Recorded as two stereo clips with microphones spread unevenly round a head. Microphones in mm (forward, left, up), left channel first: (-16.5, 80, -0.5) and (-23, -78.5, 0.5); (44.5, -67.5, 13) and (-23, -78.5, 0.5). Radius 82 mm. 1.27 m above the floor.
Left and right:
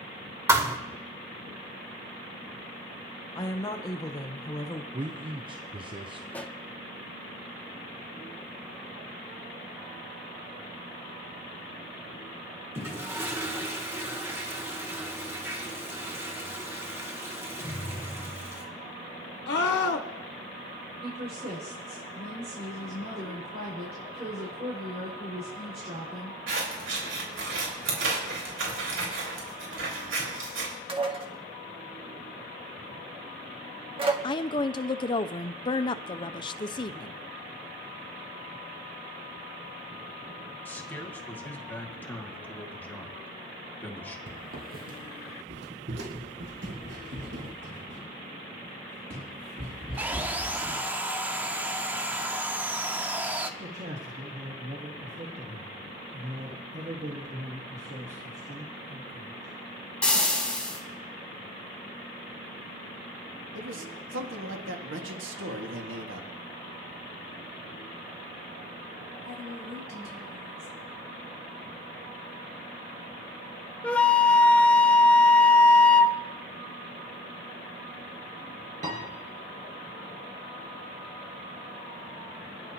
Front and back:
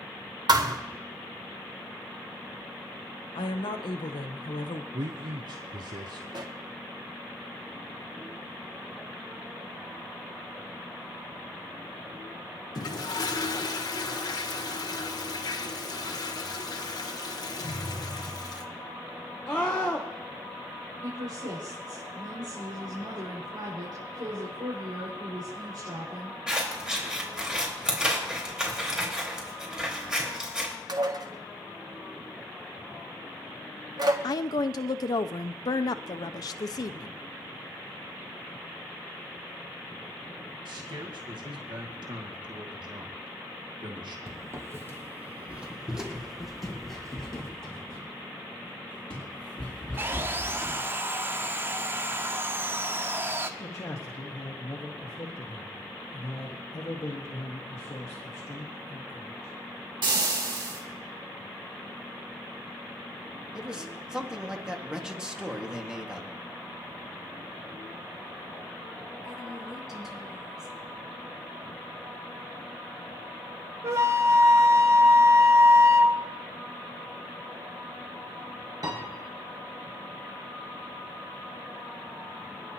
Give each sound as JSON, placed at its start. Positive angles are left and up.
{"t": 0.5, "sound": "a thud", "azimuth_deg": -165, "distance_m": 1.5}
{"t": 3.4, "sound": "a woman speaking", "azimuth_deg": 20, "distance_m": 1.1}
{"t": 4.9, "sound": "a man speaking", "azimuth_deg": -155, "distance_m": 0.8}
{"t": 6.3, "sound": "a pop", "azimuth_deg": 165, "distance_m": 1.0}
{"t": 12.8, "sound": "a toilet flushing", "azimuth_deg": -15, "distance_m": 1.5}
{"t": 19.5, "sound": "a scream", "azimuth_deg": 85, "distance_m": 1.0}
{"t": 21.0, "sound": "a woman speaking", "azimuth_deg": -145, "distance_m": 5.0}
{"t": 26.5, "sound": "scissors", "azimuth_deg": -90, "distance_m": 4.5}
{"t": 30.9, "sound": "dishes clattering", "azimuth_deg": -150, "distance_m": 1.6}
{"t": 34.2, "sound": "a woman speaking", "azimuth_deg": 35, "distance_m": 0.5}
{"t": 40.6, "sound": "a man speaking", "azimuth_deg": 165, "distance_m": 2.0}
{"t": 44.3, "sound": "footsteps", "azimuth_deg": -125, "distance_m": 2.5}
{"t": 50.0, "sound": "sawing", "azimuth_deg": -150, "distance_m": 0.8}
{"t": 53.6, "sound": "a man speaking", "azimuth_deg": -40, "distance_m": 1.7}
{"t": 60.0, "sound": "frying", "azimuth_deg": 170, "distance_m": 4.5}
{"t": 63.5, "sound": "a man speaking", "azimuth_deg": -90, "distance_m": 1.9}
{"t": 69.2, "sound": "a woman speaking", "azimuth_deg": -85, "distance_m": 8.5}
{"t": 73.8, "sound": "a flute", "azimuth_deg": 160, "distance_m": 0.7}
{"t": 78.8, "sound": "a piano", "azimuth_deg": -135, "distance_m": 4.5}